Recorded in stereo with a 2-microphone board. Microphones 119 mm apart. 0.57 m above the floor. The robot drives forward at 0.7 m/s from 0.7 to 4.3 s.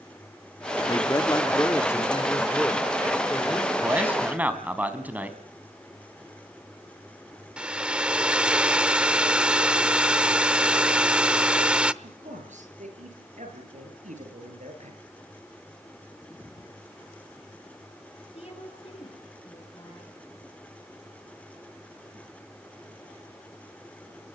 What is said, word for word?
They bred like birds in English woods. Mm-hmm. Go ahead, print them out. I'll buy them tonight. Of course, they eat everything eatable in their pack.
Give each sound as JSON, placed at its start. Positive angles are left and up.
{"t": 0.8, "sound": "a man speaking", "side_deg": 30, "distance_m": 1.1}
{"t": 3.8, "sound": "a man speaking", "side_deg": -15, "distance_m": 3.5}
{"t": 7.6, "sound": "a hair dryer", "side_deg": -10, "distance_m": 0.8}
{"t": 12.0, "sound": "a man speaking", "side_deg": -85, "distance_m": 10.0}
{"t": 18.3, "sound": "a woman speaking", "side_deg": 40, "distance_m": 8.5}